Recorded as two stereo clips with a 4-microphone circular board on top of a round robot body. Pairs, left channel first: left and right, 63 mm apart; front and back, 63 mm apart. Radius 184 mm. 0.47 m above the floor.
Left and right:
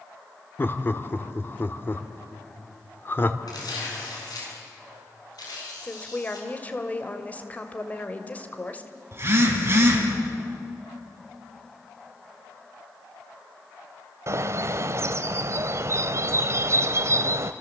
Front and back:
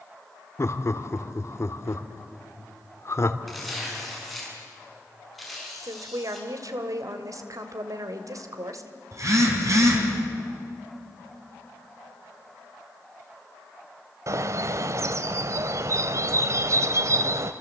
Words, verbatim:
Since we are mutually on this complementary discourse,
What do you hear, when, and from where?
0.6 s laughter: 40° left, 1.9 m
3.5 s tearing paper: 90° left, 6.5 m
5.8 s a woman speaking: 155° left, 2.5 m
9.1 s a phone buzzing: 140° right, 4.5 m
14.3 s a bird: 135° right, 0.7 m